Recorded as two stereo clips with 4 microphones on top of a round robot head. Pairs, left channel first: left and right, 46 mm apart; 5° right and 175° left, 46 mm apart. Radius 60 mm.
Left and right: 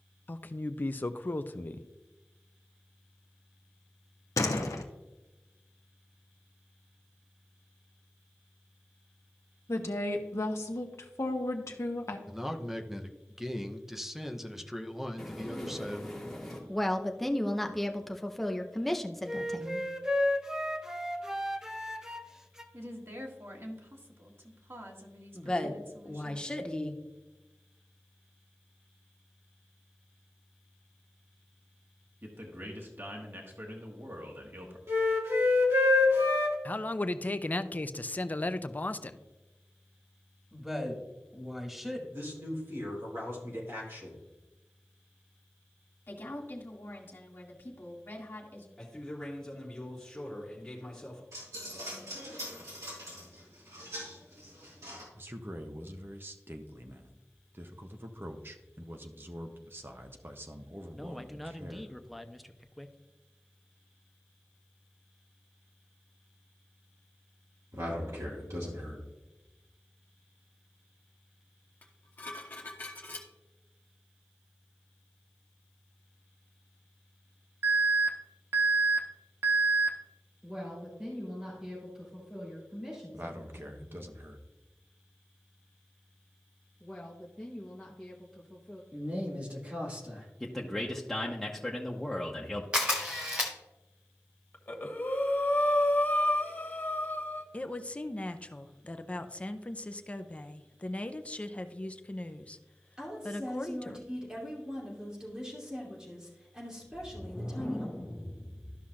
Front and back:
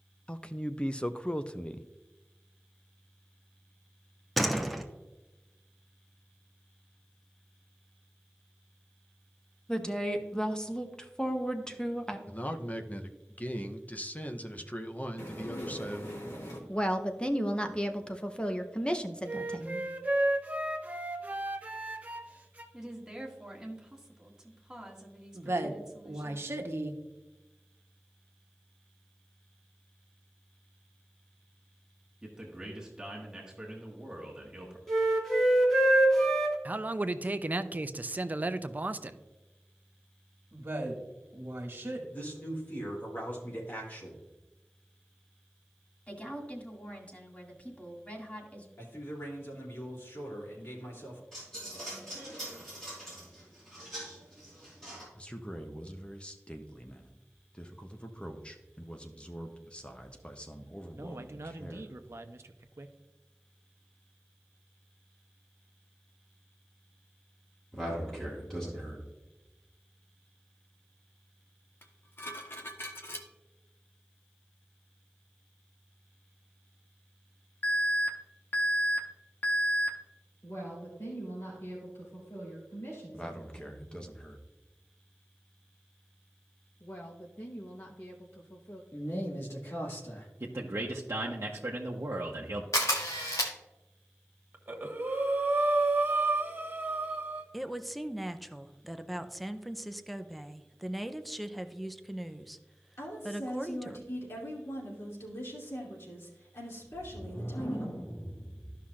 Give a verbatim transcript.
How can you be so cruel to me? The day thus looked forward to. And the non-magnetic gang descends in a straight line to the other side of it. Well, but then you will not be able to fulfill your commission, said D'Artagnan. It is therefore impossible to pause over these. But why should he? Get the greatest diamond expert in the world, and he'll. How long would it take in that case to send a letter to Boston? But why should? This new fear aroused me to action. I galloped into Warrenton, where the people, red hot as... I threw the reins on the mule's shoulder and gave myself... Mister Grey was a very stately man, difficult of approach, and was absorbed besides by some overwhelming No, I do not care. Indeed, replied Mister Pickwick. I don't care, it doesn't hurt. Well, but then you will not be able to fulfill your commission. I don't care, it doesn't hurt. Well, but then you will not be able to fulfill... Your name is DaCosta. Get the greatest diamond expert in the world, and he'll... It would seem natural that about San Francisco Bay, the natives should have used canoes. Alice but says according you to... are to eat every one of those delicious sandwiches, and especially the tiny one.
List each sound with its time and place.
0.3 s a man speaking: 55° left, 0.5 m
4.4 s a door slam: 85° left, 0.8 m
9.7 s a woman speaking: 70° left, 1.1 m
12.3 s a man speaking: 15° right, 0.7 m
15.2 s dishes clattering: straight ahead, 1.8 m
16.7 s a woman speaking: 5° left, 0.7 m
19.2 s a flute: 160° right, 0.9 m
22.7 s a woman speaking: 110° right, 1.8 m
25.4 s a woman speaking: 160° left, 1.0 m
32.2 s a man speaking: 115° right, 1.4 m
34.9 s a flute: 85° right, 1.8 m
36.6 s a man speaking: 135° left, 0.5 m
40.5 s a woman speaking: 175° right, 1.4 m
42.1 s a man speaking: 55° right, 3.5 m
46.1 s a woman speaking: 55° left, 2 m
48.8 s a man speaking: 10° left, 3 m
51.3 s a dropped coin: 85° right, 3.5 m
55.1 s a man speaking: 65° right, 0.7 m
60.9 s a man speaking: straight behind, 0.7 m
67.7 s a man speaking: 85° right, 2 m
71.8 s dishes clattering: 30° left, 1.1 m
77.6 s an alarm: 55° right, 0.9 m
80.4 s a woman speaking: 20° right, 3 m
83.1 s a man speaking: 70° right, 1.0 m
86.8 s a woman speaking: 10° left, 1.0 m
88.9 s a man speaking: 30° right, 1.8 m
90.4 s a man speaking: 170° left, 0.9 m
92.7 s a camera shutter: 15° right, 0.7 m
94.5 s breathing: 140° left, 1.4 m
97.5 s a woman speaking: 85° left, 0.7 m
103.0 s a woman speaking: 20° right, 2.5 m
106.8 s a whoosh: 10° left, 2.5 m